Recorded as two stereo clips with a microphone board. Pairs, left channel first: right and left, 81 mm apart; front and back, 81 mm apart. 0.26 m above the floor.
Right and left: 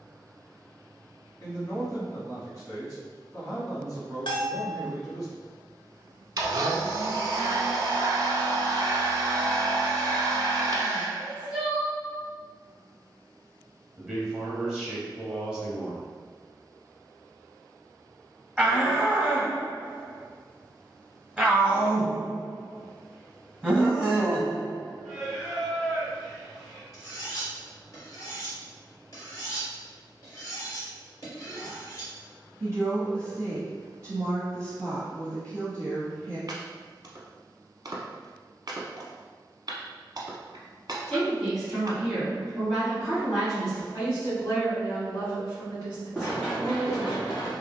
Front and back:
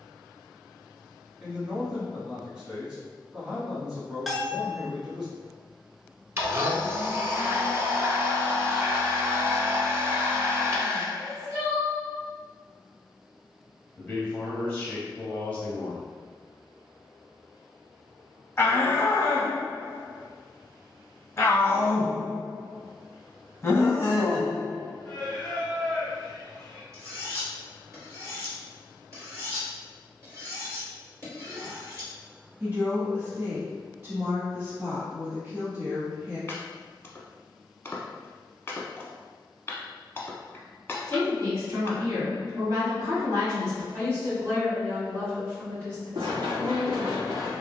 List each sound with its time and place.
1.4 s a man speaking: 105° right, 1.7 m
4.3 s a bell: 90° right, 0.5 m
6.4 s a blender: 125° left, 0.5 m
11.2 s crying: 175° left, 1.9 m
14.0 s a man speaking: 25° left, 1.0 m
18.6 s a shout: 15° left, 1.1 m
25.1 s singing: 170° right, 1.4 m
26.9 s cutlery clinking: 135° right, 1.8 m
32.6 s a woman speaking: 125° left, 1.7 m
36.5 s chopping: 60° left, 0.6 m
41.1 s a woman speaking: 155° right, 1.8 m
43.9 s a woman speaking: 130° right, 2.0 m
46.1 s running footsteps: 175° right, 0.9 m; by 47.5 s 145° right, 1.4 m